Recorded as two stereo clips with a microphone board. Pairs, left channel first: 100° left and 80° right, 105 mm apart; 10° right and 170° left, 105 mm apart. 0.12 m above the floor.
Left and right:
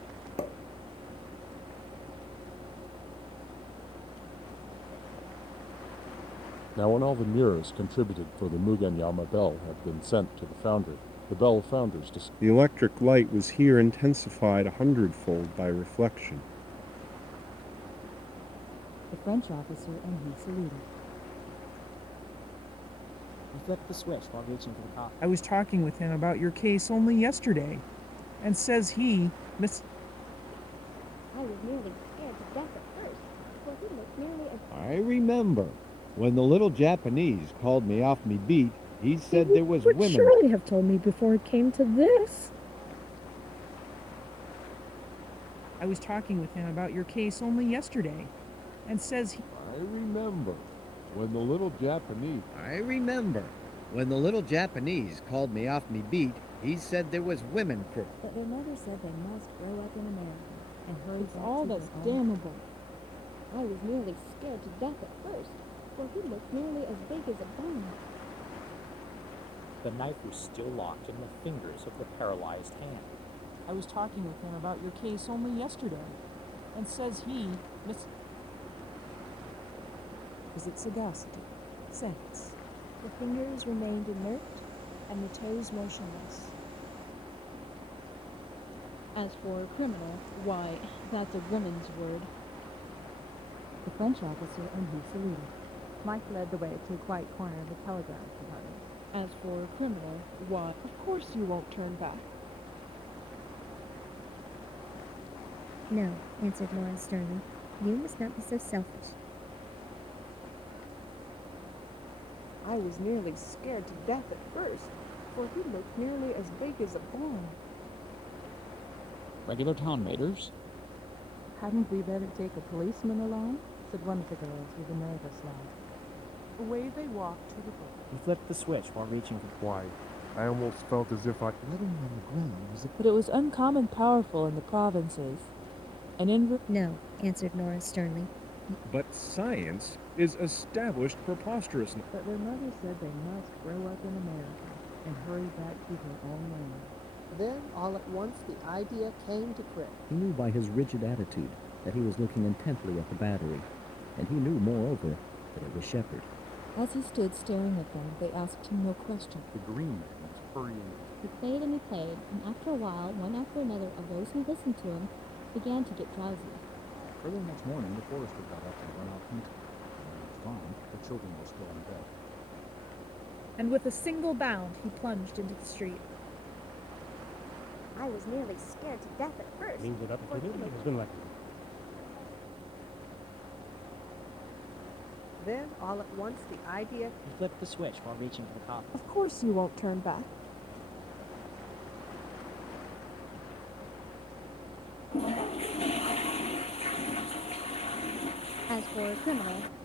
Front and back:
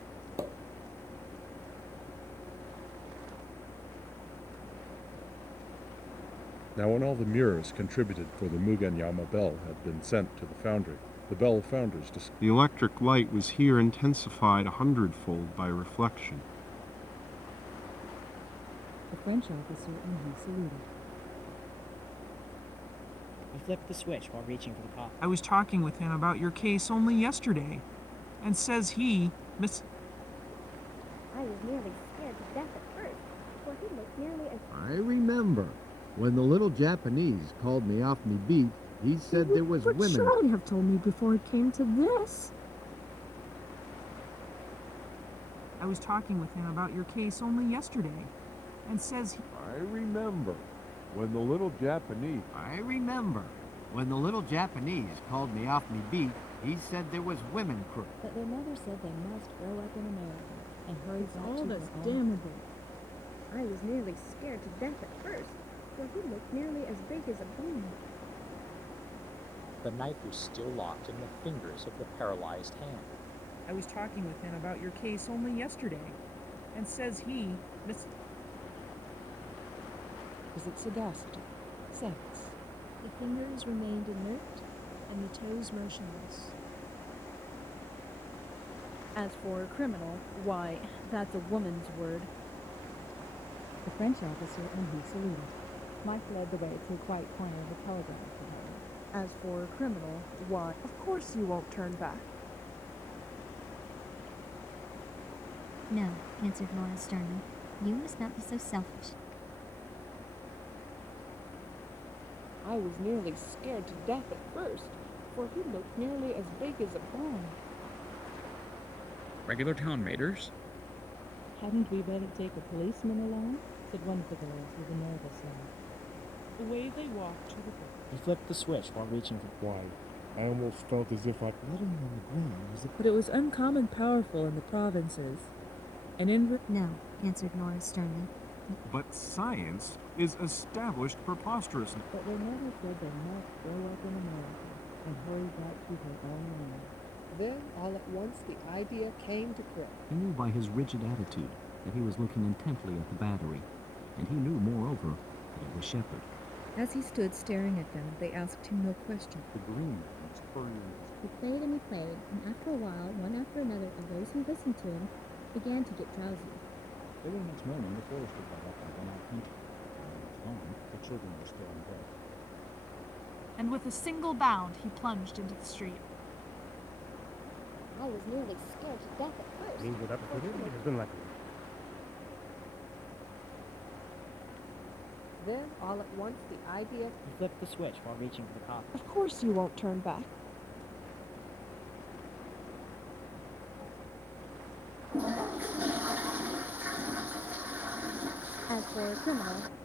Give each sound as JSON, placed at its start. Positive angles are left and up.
{"t": 0.4, "sound": "a pop", "azimuth_deg": 110}
{"t": 6.8, "sound": "a man speaking", "azimuth_deg": 75}
{"t": 12.4, "sound": "a man speaking", "azimuth_deg": -65}
{"t": 19.1, "sound": "a woman speaking", "azimuth_deg": 150}
{"t": 23.5, "sound": "a man speaking", "azimuth_deg": 75}
{"t": 25.2, "sound": "a woman speaking", "azimuth_deg": 75}
{"t": 31.3, "sound": "a woman speaking", "azimuth_deg": 65}
{"t": 34.7, "sound": "a man speaking", "azimuth_deg": -165}
{"t": 39.3, "sound": "a woman speaking", "azimuth_deg": -15}
{"t": 45.8, "sound": "a woman speaking", "azimuth_deg": -175}
{"t": 49.5, "sound": "a man speaking", "azimuth_deg": 80}
{"t": 52.5, "sound": "a man speaking", "azimuth_deg": 10}
{"t": 58.2, "sound": "a woman speaking", "azimuth_deg": 75}
{"t": 61.2, "sound": "a woman speaking", "azimuth_deg": -45}
{"t": 63.5, "sound": "a woman speaking", "azimuth_deg": -75}
{"t": 69.8, "sound": "a man speaking", "azimuth_deg": 70}
{"t": 73.7, "sound": "a woman speaking", "azimuth_deg": -80}
{"t": 80.5, "sound": "a woman speaking", "azimuth_deg": 95}
{"t": 83.0, "sound": "a woman speaking", "azimuth_deg": 150}
{"t": 89.2, "sound": "a woman speaking", "azimuth_deg": 75}
{"t": 93.9, "sound": "a woman speaking", "azimuth_deg": -65}
{"t": 96.0, "sound": "a woman speaking", "azimuth_deg": -20}
{"t": 99.1, "sound": "a woman speaking", "azimuth_deg": -85}
{"t": 100.8, "sound": "a woman speaking", "azimuth_deg": -90}
{"t": 105.9, "sound": "a woman speaking", "azimuth_deg": -80}
{"t": 112.6, "sound": "a woman speaking", "azimuth_deg": 95}
{"t": 119.5, "sound": "a man speaking", "azimuth_deg": 80}
{"t": 121.5, "sound": "a woman speaking", "azimuth_deg": 0}
{"t": 126.6, "sound": "a woman speaking", "azimuth_deg": -5}
{"t": 128.1, "sound": "a man speaking", "azimuth_deg": -45}
{"t": 129.6, "sound": "a man speaking", "azimuth_deg": 175}
{"t": 131.6, "sound": "a man speaking", "azimuth_deg": -45}
{"t": 133.0, "sound": "a woman speaking", "azimuth_deg": -40}
{"t": 136.7, "sound": "a woman speaking", "azimuth_deg": 10}
{"t": 138.8, "sound": "a man speaking", "azimuth_deg": -30}
{"t": 142.1, "sound": "a woman speaking", "azimuth_deg": -15}
{"t": 147.3, "sound": "a woman speaking", "azimuth_deg": -40}
{"t": 150.1, "sound": "a man speaking", "azimuth_deg": 90}
{"t": 156.8, "sound": "a woman speaking", "azimuth_deg": 85}
{"t": 159.5, "sound": "a man speaking", "azimuth_deg": -20}
{"t": 161.2, "sound": "a woman speaking", "azimuth_deg": -55}
{"t": 167.2, "sound": "a man speaking", "azimuth_deg": 40}
{"t": 173.6, "sound": "a woman speaking", "azimuth_deg": -105}
{"t": 178.0, "sound": "a woman speaking", "azimuth_deg": 40}
{"t": 179.8, "sound": "a man speaking", "azimuth_deg": 75}
{"t": 185.4, "sound": "a woman speaking", "azimuth_deg": 35}
{"t": 187.2, "sound": "a man speaking", "azimuth_deg": -40}
{"t": 188.9, "sound": "a woman speaking", "azimuth_deg": 75}
{"t": 195.1, "sound": "a toilet flushing", "azimuth_deg": 95}
{"t": 198.7, "sound": "a woman speaking", "azimuth_deg": 45}